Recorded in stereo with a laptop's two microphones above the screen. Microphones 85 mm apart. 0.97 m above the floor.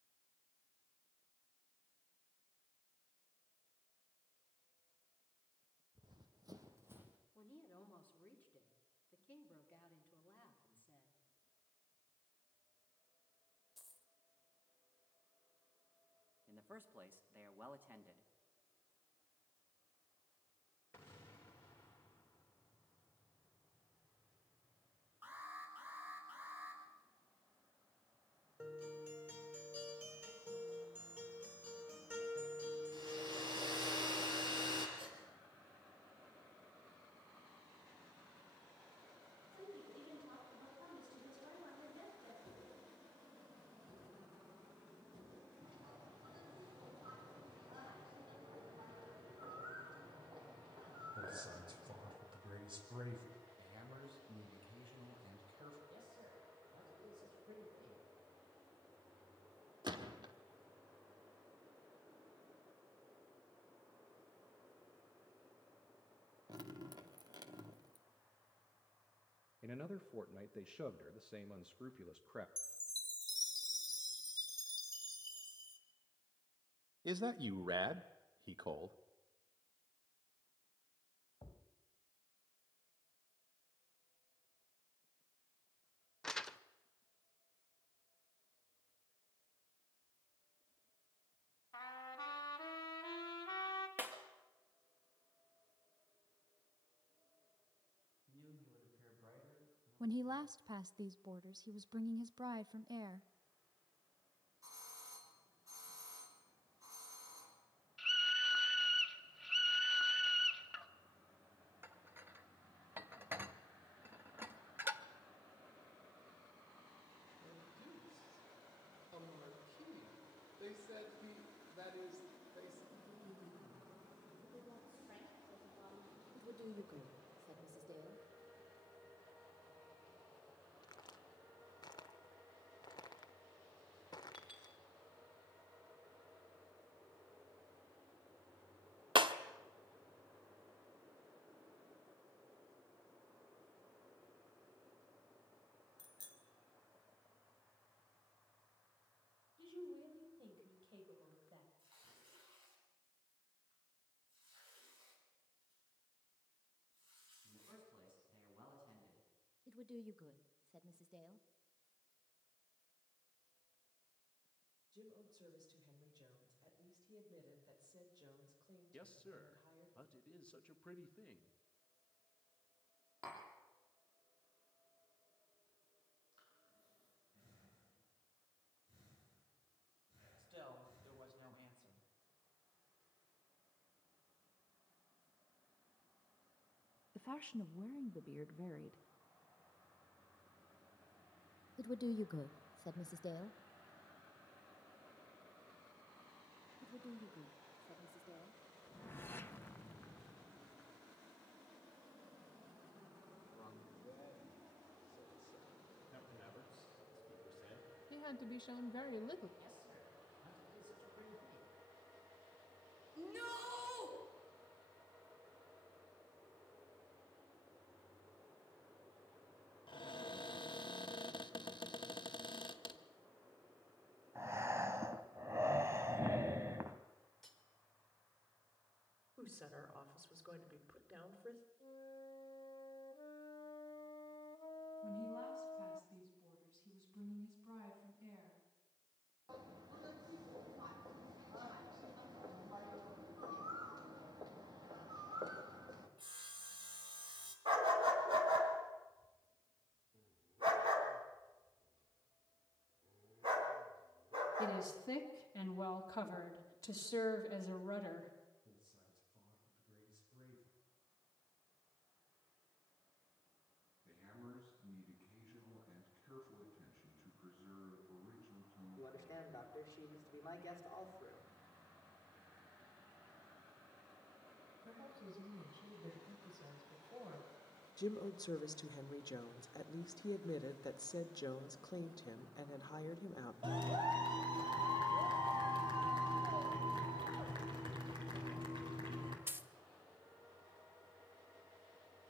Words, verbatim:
When he had almost reached it, the king broke out into a laugh and said, "In the first place, they are well attended. The sons fought with the greatest bravery. The hammers need occasional and careful. Yes, sir. That is such a pretty thing. In another fortnight, they shoved her, the same unscrupulous crep. "Is that you, Rad?" he called. When he last passed these borders, he was bringing his bride from Ayr. A marquis. They said he, that is, they said... It would do you good, said Missus Dale. Did you really think me capable of that? In the first place, they are well attended. It would do you good, said Missus Dale. Jim owed service to Henry Jones. At least he admitted that said Jones claimed yes, to sir. Have hired... But it is such a pretty thing. Still, there was no answer. The fashion of wearing the beard varied. It would do you good, said Missus Dale. It would do you good, said Missus Dale. Wrong way, said Captain Everts, the speaker said. He had to be shown very little. Yes, sir. That is such a pretty thing. No! Who said our office was going to be put down for th- When he last passed these borders, he was bringing his bride from Ayr. It is thick and well covered to serve as a rudder. Both sides fought with the greatest bravery. The hammers need occasional and careful attention to preserve original tone. You understand, Doctor, she is to be my guest all through. Perhaps as you should have been emphasized before. Jim owed service to Henry Jones. At least he admitted that said Jones claimed him and had hired him out.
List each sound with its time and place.
6.0 s running footsteps: 65° right (ahead or behind), 2 m; by 7.2 s 15° right (ahead or behind), 1.8 m
7.3 s a woman speaking: 20° left (ahead or behind), 3 m
13.8 s a dropped coin: centre (ahead or behind), 1.2 m
16.5 s a man speaking: 25° right (ahead or behind), 2 m
20.9 s an explosion: 30° left (ahead or behind), 3.5 m
25.2 s an alarm: 25° right (ahead or behind), 9.5 m
28.6 s a guitar: 20° right (ahead or behind), 4 m
32.9 s a hair dryer: 65° right (ahead or behind), 4 m
35.0 s a gasp: 80° right, 5 m
39.5 s a woman speaking: 70° right (ahead or behind), 9.5 m
42.4 s tapping: 60° right (ahead or behind), 5 m
45.6 s a bird: 70° right (ahead or behind), 4.5 m
51.1 s a man speaking: 75° right (ahead or behind), 5.5 m
53.6 s a man speaking: 85° right, 5 m
55.9 s a man speaking: 75° right (ahead or behind), 5 m
59.8 s a gunshot: 60° right (ahead or behind), 1.4 m
66.5 s dripping: 50° right (ahead or behind), 1.1 m
69.6 s a man speaking: 10° right (ahead or behind), 0.7 m
72.6 s a chime: 55° right (ahead or behind), 1.8 m
77.0 s a man speaking: 55° right (ahead or behind), 0.9 m
81.4 s a thud: 70° left (ahead or behind), 1.7 m
86.2 s crumpling: 5° left (ahead or behind), 0.8 m
91.7 s a trumpet: 50° left (ahead or behind), 3 m
94.0 s breaking glass: 25° right (ahead or behind), 3 m
98.3 s a man speaking: 55° right (ahead or behind), 5.5 m
100.0 s a woman speaking: 55° right (ahead or behind), 0.6 m
104.6 s a doorbell: 40° right (ahead or behind), 3.5 m
108.0 s a scream: centre (ahead or behind), 2 m
111.8 s dishes clattering: 25° right (ahead or behind), 0.7 m
117.4 s a woman speaking: 40° right (ahead or behind), 4.5 m
122.9 s a woman speaking: 40° right (ahead or behind), 9.5 m
124.4 s a woman speaking: 15° right (ahead or behind), 3.5 m
126.3 s a woman speaking: 45° right (ahead or behind), 2 m
130.8 s a crack: 55° left (ahead or behind), 0.9 m
134.3 s a clink: 15° right (ahead or behind), 5.5 m
139.2 s breaking glass: 80° right, 1.2 m
146.0 s a bicycle bell: 55° right (ahead or behind), 2 m
149.6 s a woman speaking: 75° right (ahead or behind), 5 m
151.8 s tearing paper: 85° right, 8 m
157.4 s a man speaking: 80° right, 9.5 m
159.7 s a woman speaking: 5° right (ahead or behind), 1.1 m
164.9 s a woman speaking: 55° right (ahead or behind), 4.5 m
168.9 s a man speaking: 15° left (ahead or behind), 1.4 m
173.2 s tapping: 35° right (ahead or behind), 8 m
176.3 s breathing: 90° right, 9 m
180.4 s a woman speaking: 80° right, 5.5 m
187.2 s a woman speaking: 15° left (ahead or behind), 0.7 m
191.8 s a woman speaking: 50° left (ahead or behind), 0.5 m
196.8 s a woman speaking: 25° left (ahead or behind), 1.5 m
198.8 s a whoosh: 25° left (ahead or behind), 0.9 m
203.5 s a man speaking: 30° left (ahead or behind), 3.5 m
206.1 s a man speaking: 5° left (ahead or behind), 3 m
208.1 s a woman speaking: 60° left (ahead or behind), 1.1 m
209.6 s a man speaking: 70° right (ahead or behind), 8.5 m
213.2 s a shout: 35° right (ahead or behind), 7.5 m
219.9 s a cupboard door: 75° left (ahead or behind), 1.4 m
224.3 s breathing: 35° right (ahead or behind), 1.1 m
227.4 s cutlery clinking: 5° left (ahead or behind), 2 m
229.4 s a woman speaking: 25° right (ahead or behind), 4.5 m
231.8 s a flute: 65° left (ahead or behind), 0.7 m
235.0 s a woman speaking: 40° right (ahead or behind), 8 m
239.5 s a bird: 55° right (ahead or behind), 2 m
246.2 s sawing: 70° right (ahead or behind), 2.5 m
247.7 s a dog barking: 80° right, 4 m
254.6 s a woman speaking: 40° left (ahead or behind), 2.5 m
258.6 s a man speaking: 80° right, 9.5 m
264.1 s a man speaking: 55° right (ahead or behind), 9.5 m
269.0 s a man speaking: 40° left (ahead or behind), 3.5 m
274.9 s a woman speaking: 55° right (ahead or behind), 6 m
278.0 s a woman speaking: 50° left (ahead or behind), 1.4 m
283.6 s a clap: 75° right (ahead or behind), 3.5 m
289.5 s a dropped coin: 25° right (ahead or behind), 0.6 m